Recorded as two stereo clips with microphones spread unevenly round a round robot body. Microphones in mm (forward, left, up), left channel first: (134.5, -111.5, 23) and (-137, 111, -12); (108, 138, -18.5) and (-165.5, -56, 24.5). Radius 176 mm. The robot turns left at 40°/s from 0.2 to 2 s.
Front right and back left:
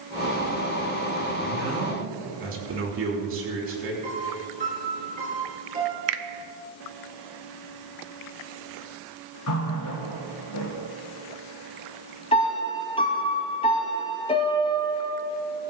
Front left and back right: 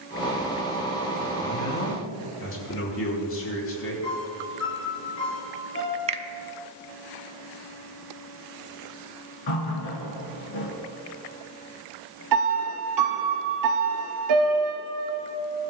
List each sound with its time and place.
1.4 s a man speaking: 110° left, 4.5 m; by 3.9 s 85° left, 4.5 m
4.0 s a piano: 75° left, 5 m
6.1 s a finger snap: 145° left, 1.0 m
9.5 s a running tap: straight ahead, 4.5 m
12.3 s a piano: 115° right, 2.5 m